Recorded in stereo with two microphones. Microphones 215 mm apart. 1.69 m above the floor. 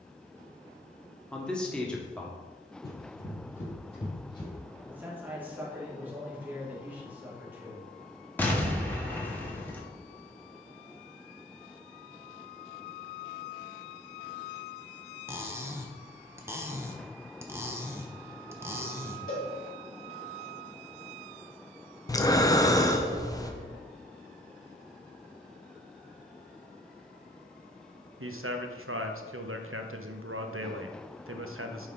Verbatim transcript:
On this stage of thought, since I had suffered it, it was only fair that you should suffer too. These savage tribes killed their captives in broad daylight. They must have this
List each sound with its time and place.
1.3 s a man speaking: 5° left (ahead or behind), 1.3 m
2.8 s running footsteps: 50° left (ahead or behind), 2.5 m; by 4.5 s 15° left (ahead or behind), 3.5 m
4.9 s a man speaking: 10° right (ahead or behind), 2.5 m
8.4 s an explosion: 10° left (ahead or behind), 1.3 m
15.3 s cutlery clinking: 10° right (ahead or behind), 0.8 m
19.3 s a cowbell: 70° left (ahead or behind), 2.5 m
22.1 s breathing: 15° left (ahead or behind), 0.6 m
28.2 s a man speaking: 75° right (ahead or behind), 0.8 m